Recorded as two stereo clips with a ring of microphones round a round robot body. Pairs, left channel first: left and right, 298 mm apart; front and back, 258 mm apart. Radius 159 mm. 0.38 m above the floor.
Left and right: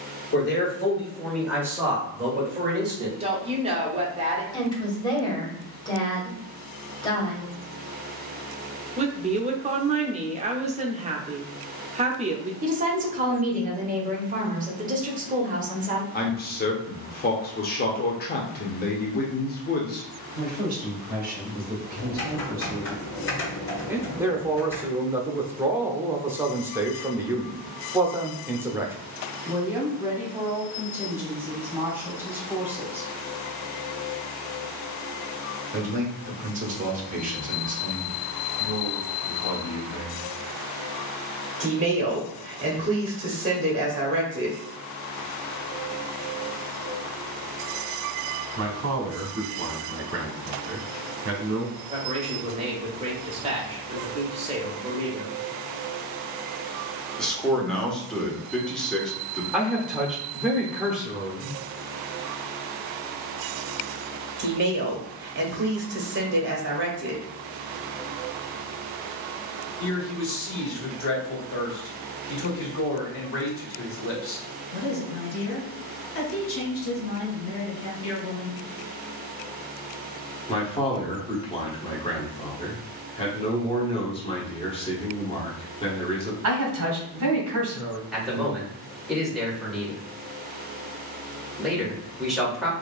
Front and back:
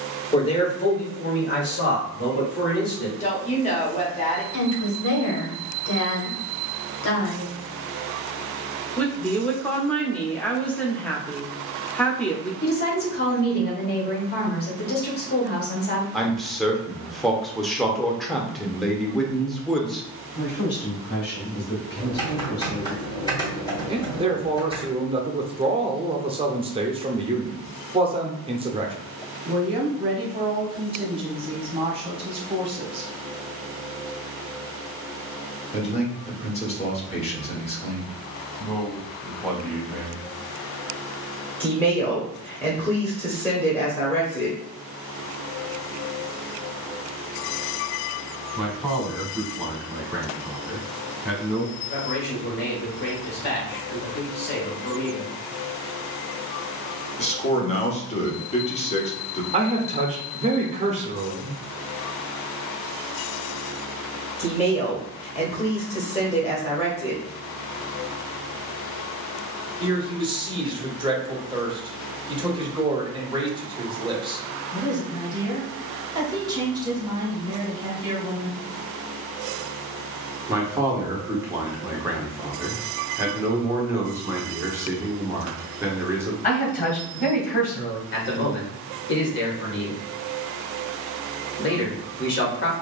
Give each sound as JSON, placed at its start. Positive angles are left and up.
{"t": 0.3, "sound": "a man speaking", "azimuth_deg": 65, "distance_m": 1.6}
{"t": 3.2, "sound": "a woman speaking", "azimuth_deg": -40, "distance_m": 1.1}
{"t": 4.5, "sound": "a woman speaking", "azimuth_deg": 15, "distance_m": 1.6}
{"t": 9.0, "sound": "a woman speaking", "azimuth_deg": -75, "distance_m": 0.8}
{"t": 12.6, "sound": "a woman speaking", "azimuth_deg": -35, "distance_m": 1.2}
{"t": 16.1, "sound": "a man speaking", "azimuth_deg": 90, "distance_m": 0.8}
{"t": 20.3, "sound": "a woman speaking", "azimuth_deg": -40, "distance_m": 1.9}
{"t": 22.0, "sound": "typing on a keyboard", "azimuth_deg": 70, "distance_m": 2.0}
{"t": 23.9, "sound": "a man speaking", "azimuth_deg": -160, "distance_m": 0.8}
{"t": 29.4, "sound": "a woman speaking", "azimuth_deg": -160, "distance_m": 1.3}
{"t": 35.7, "sound": "a man speaking", "azimuth_deg": -45, "distance_m": 1.2}
{"t": 38.6, "sound": "a man speaking", "azimuth_deg": 85, "distance_m": 2.0}
{"t": 41.6, "sound": "a woman speaking", "azimuth_deg": -70, "distance_m": 1.3}
{"t": 48.6, "sound": "a man speaking", "azimuth_deg": -95, "distance_m": 1.1}
{"t": 51.8, "sound": "a man speaking", "azimuth_deg": -30, "distance_m": 1.1}
{"t": 57.2, "sound": "a man speaking", "azimuth_deg": 5, "distance_m": 1.1}
{"t": 59.5, "sound": "a man speaking", "azimuth_deg": -175, "distance_m": 0.9}
{"t": 64.4, "sound": "a woman speaking", "azimuth_deg": -55, "distance_m": 1.6}
{"t": 69.8, "sound": "a man speaking", "azimuth_deg": 115, "distance_m": 1.5}
{"t": 74.7, "sound": "a woman speaking", "azimuth_deg": 110, "distance_m": 2.0}
{"t": 80.5, "sound": "a man speaking", "azimuth_deg": 120, "distance_m": 1.2}
{"t": 86.4, "sound": "a man speaking", "azimuth_deg": -60, "distance_m": 2.0}
{"t": 88.1, "sound": "a man speaking", "azimuth_deg": 0, "distance_m": 1.9}